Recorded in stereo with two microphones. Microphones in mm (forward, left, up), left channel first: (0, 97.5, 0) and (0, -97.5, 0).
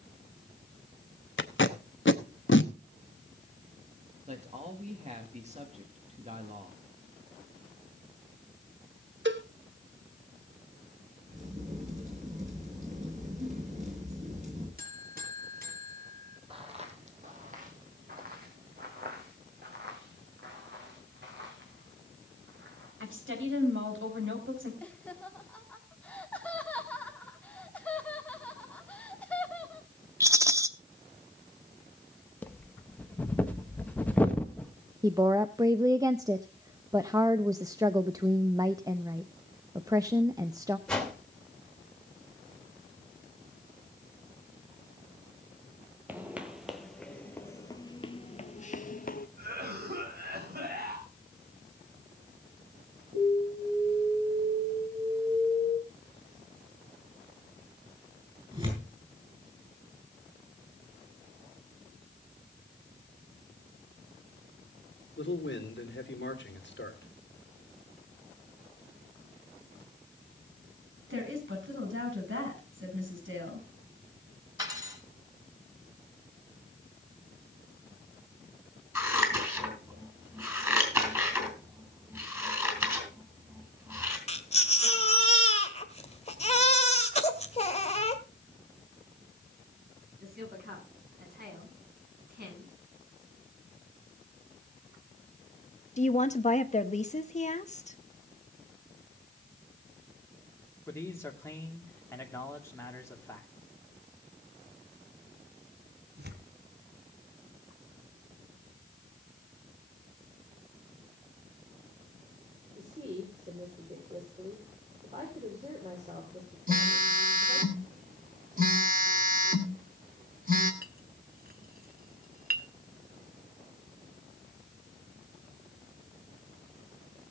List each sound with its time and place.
1.4 s tape being pulled: 75° left (ahead or behind), 1.0 m
4.3 s a man speaking: 35° right (ahead or behind), 1.7 m
9.2 s a cowbell: 70° right (ahead or behind), 1.0 m
11.3 s a crack: 35° right (ahead or behind), 5.5 m
14.8 s a buzzer: 45° right (ahead or behind), 4.5 m
16.5 s footsteps: 30° right (ahead or behind), 2 m; by 22.9 s 65° right (ahead or behind), 6 m
23.0 s a woman speaking: 85° right, 4.5 m
24.8 s laughter: 5° left (ahead or behind), 2.5 m
30.2 s a rattle: 15° right (ahead or behind), 0.7 m
32.4 s breathing: 10° left (ahead or behind), 1.3 m
35.0 s a woman speaking: 15° right (ahead or behind), 0.6 m
40.9 s a whoosh: 5° left (ahead or behind), 3 m
46.1 s footsteps: 10° right (ahead or behind), 1.6 m; by 49.3 s 50° left (ahead or behind), 1.3 m
49.4 s a cough: 55° right (ahead or behind), 4 m
53.1 s an alarm: 25° right (ahead or behind), 6.5 m
58.5 s tearing paper: 25° right (ahead or behind), 7.5 m
65.2 s a man speaking: 65° left (ahead or behind), 3 m
71.1 s a woman speaking: 85° right, 7 m
74.6 s cutlery clinking: 20° right (ahead or behind), 4 m
79.0 s scissors: 15° right (ahead or behind), 4.5 m
84.3 s a baby crying: 35° left (ahead or behind), 1.7 m
90.2 s a woman speaking: 50° right (ahead or behind), 9.5 m
96.0 s a woman speaking: 35° left (ahead or behind), 1.1 m
100.9 s a man speaking: 15° left (ahead or behind), 2.5 m
106.2 s tearing paper: 60° right (ahead or behind), 1.9 m
112.8 s a woman speaking: 35° right (ahead or behind), 3 m
116.7 s a phone buzzing: 45° right (ahead or behind), 2 m
120.8 s a clink: 50° right (ahead or behind), 1.0 m